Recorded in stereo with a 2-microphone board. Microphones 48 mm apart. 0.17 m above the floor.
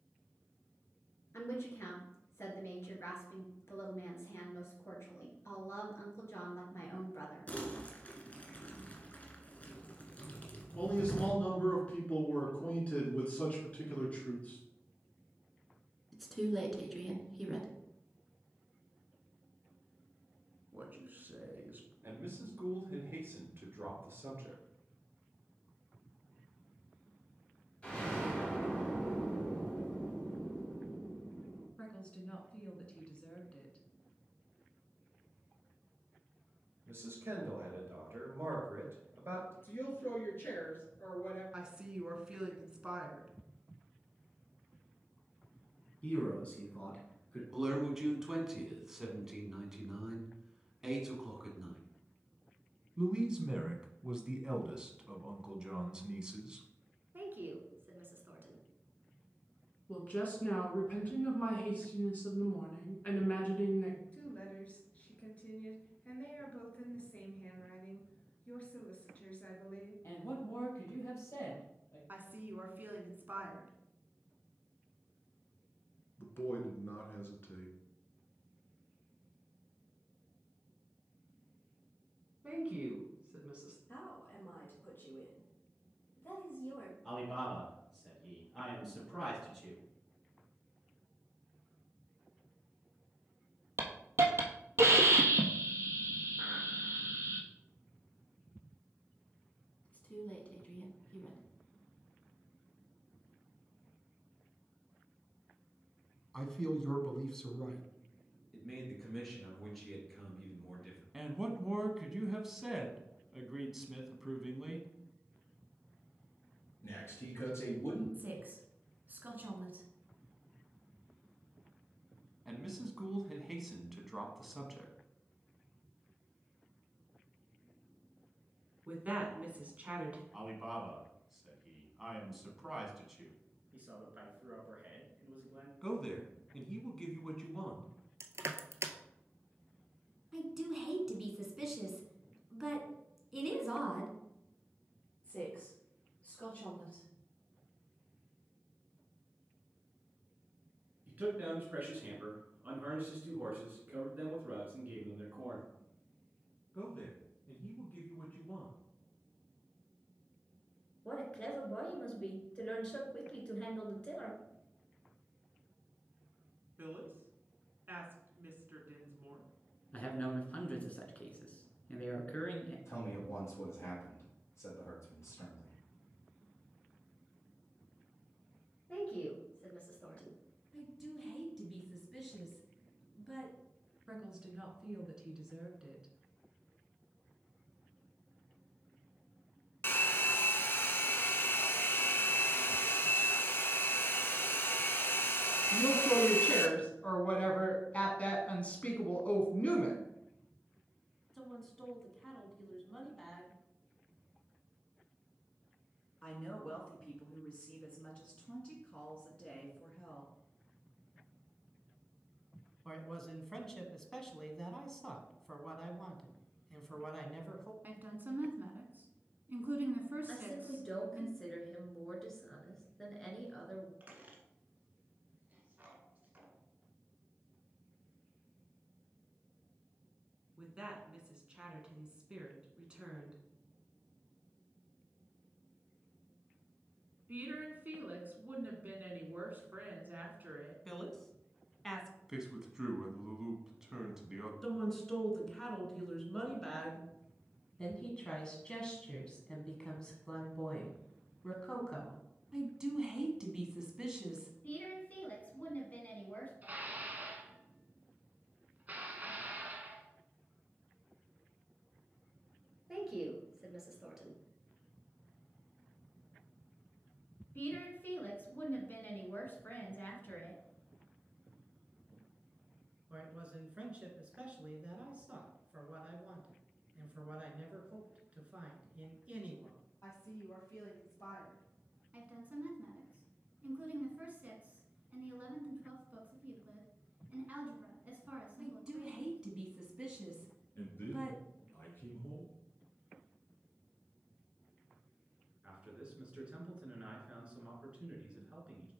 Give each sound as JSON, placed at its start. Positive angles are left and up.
{"t": 1.3, "sound": "a woman speaking", "side_deg": 65, "distance_m": 3.0}
{"t": 7.5, "sound": "crumpling", "side_deg": 30, "distance_m": 1.4}
{"t": 10.8, "sound": "a man speaking", "side_deg": 30, "distance_m": 2.0}
{"t": 16.1, "sound": "a woman speaking", "side_deg": 0, "distance_m": 1.7}
{"t": 20.7, "sound": "a man speaking", "side_deg": -40, "distance_m": 1.7}
{"t": 22.0, "sound": "a man speaking", "side_deg": -50, "distance_m": 3.0}
{"t": 27.8, "sound": "an explosion", "side_deg": 25, "distance_m": 3.5}
{"t": 31.8, "sound": "a woman speaking", "side_deg": 25, "distance_m": 1.5}
{"t": 36.9, "sound": "a man speaking", "side_deg": -55, "distance_m": 3.0}
{"t": 39.6, "sound": "a woman speaking", "side_deg": 45, "distance_m": 3.0}
{"t": 41.5, "sound": "a woman speaking", "side_deg": -20, "distance_m": 1.5}
{"t": 46.0, "sound": "a man speaking", "side_deg": 30, "distance_m": 1.3}
{"t": 47.5, "sound": "a man speaking", "side_deg": -10, "distance_m": 1.7}
{"t": 53.0, "sound": "a man speaking", "side_deg": -15, "distance_m": 1.2}
{"t": 57.1, "sound": "a woman speaking", "side_deg": -45, "distance_m": 1.6}
{"t": 59.9, "sound": "a woman speaking", "side_deg": 35, "distance_m": 1.7}
{"t": 64.1, "sound": "a woman speaking", "side_deg": 25, "distance_m": 2.0}
{"t": 70.0, "sound": "a man speaking", "side_deg": 65, "distance_m": 3.5}
{"t": 72.1, "sound": "a woman speaking", "side_deg": -40, "distance_m": 1.5}
{"t": 76.2, "sound": "a man speaking", "side_deg": 50, "distance_m": 1.7}
{"t": 82.4, "sound": "a woman speaking", "side_deg": -25, "distance_m": 1.4}
{"t": 83.9, "sound": "a woman speaking", "side_deg": 45, "distance_m": 3.0}
{"t": 87.0, "sound": "a man speaking", "side_deg": -10, "distance_m": 3.5}
{"t": 93.8, "sound": "a hiss", "side_deg": -65, "distance_m": 1.3}
{"t": 99.8, "sound": "a woman speaking", "side_deg": 30, "distance_m": 1.1}
{"t": 106.3, "sound": "a man speaking", "side_deg": 10, "distance_m": 1.2}
{"t": 108.5, "sound": "a man speaking", "side_deg": 0, "distance_m": 3.5}
{"t": 111.1, "sound": "a man speaking", "side_deg": -5, "distance_m": 1.0}
{"t": 116.8, "sound": "a man speaking", "side_deg": 65, "distance_m": 3.5}
{"t": 118.1, "sound": "a woman speaking", "side_deg": -40, "distance_m": 1.5}
{"t": 122.5, "sound": "a man speaking", "side_deg": -5, "distance_m": 1.2}
{"t": 128.9, "sound": "a woman speaking", "side_deg": -30, "distance_m": 1.7}
{"t": 130.3, "sound": "a man speaking", "side_deg": -5, "distance_m": 1.6}
{"t": 133.7, "sound": "a man speaking", "side_deg": -35, "distance_m": 2.5}
{"t": 135.8, "sound": "a man speaking", "side_deg": 10, "distance_m": 1.3}
{"t": 138.2, "sound": "crushing", "side_deg": -70, "distance_m": 0.8}
{"t": 140.3, "sound": "a woman speaking", "side_deg": -10, "distance_m": 1.8}
{"t": 145.2, "sound": "a woman speaking", "side_deg": 25, "distance_m": 2.5}
{"t": 151.1, "sound": "a man speaking", "side_deg": -40, "distance_m": 2.5}
{"t": 156.7, "sound": "a man speaking", "side_deg": 40, "distance_m": 1.6}
{"t": 161.1, "sound": "a woman speaking", "side_deg": 25, "distance_m": 2.5}
{"t": 166.8, "sound": "a woman speaking", "side_deg": -45, "distance_m": 1.9}
{"t": 169.9, "sound": "a man speaking", "side_deg": 30, "distance_m": 1.6}
{"t": 172.8, "sound": "a man speaking", "side_deg": 70, "distance_m": 3.0}
{"t": 178.9, "sound": "a woman speaking", "side_deg": 25, "distance_m": 2.5}
{"t": 180.7, "sound": "a woman speaking", "side_deg": 5, "distance_m": 1.9}
{"t": 184.1, "sound": "a woman speaking", "side_deg": -15, "distance_m": 1.9}
{"t": 189.8, "sound": "a hair dryer", "side_deg": 50, "distance_m": 0.6}
{"t": 195.7, "sound": "a woman speaking", "side_deg": 30, "distance_m": 1.1}
{"t": 201.3, "sound": "a woman speaking", "side_deg": 5, "distance_m": 1.7}
{"t": 206.2, "sound": "a woman speaking", "side_deg": 25, "distance_m": 1.5}
{"t": 212.8, "sound": "a man speaking", "side_deg": 10, "distance_m": 1.1}
{"t": 217.8, "sound": "a woman speaking", "side_deg": -40, "distance_m": 1.3}
{"t": 220.3, "sound": "a woman speaking", "side_deg": 5, "distance_m": 2.5}
{"t": 224.0, "sound": "a squeak", "side_deg": -35, "distance_m": 1.6}
{"t": 230.6, "sound": "a woman speaking", "side_deg": -20, "distance_m": 1.9}
{"t": 237.3, "sound": "a woman speaking", "side_deg": -40, "distance_m": 1.6}
{"t": 240.8, "sound": "a woman speaking", "side_deg": 10, "distance_m": 1.2}
{"t": 242.3, "sound": "a man speaking", "side_deg": -10, "distance_m": 1.2}
{"t": 244.6, "sound": "a woman speaking", "side_deg": 10, "distance_m": 2.0}
{"t": 247.8, "sound": "a woman speaking", "side_deg": 20, "distance_m": 1.3}
{"t": 252.5, "sound": "a woman speaking", "side_deg": -15, "distance_m": 1.4}
{"t": 254.6, "sound": "a woman speaking", "side_deg": 35, "distance_m": 1.5}
{"t": 256.6, "sound": "dishes clattering", "side_deg": -35, "distance_m": 1.3}
{"t": 262.9, "sound": "a woman speaking", "side_deg": -10, "distance_m": 2.5}
{"t": 267.6, "sound": "a woman speaking", "side_deg": 45, "distance_m": 1.5}
{"t": 273.1, "sound": "a man speaking", "side_deg": -25, "distance_m": 2.0}
{"t": 280.0, "sound": "a woman speaking", "side_deg": 70, "distance_m": 3.5}
{"t": 282.1, "sound": "a woman speaking", "side_deg": -30, "distance_m": 2.0}
{"t": 288.6, "sound": "a woman speaking", "side_deg": -10, "distance_m": 1.1}
{"t": 290.8, "sound": "a man speaking", "side_deg": 45, "distance_m": 2.5}
{"t": 295.6, "sound": "a man speaking", "side_deg": -25, "distance_m": 2.5}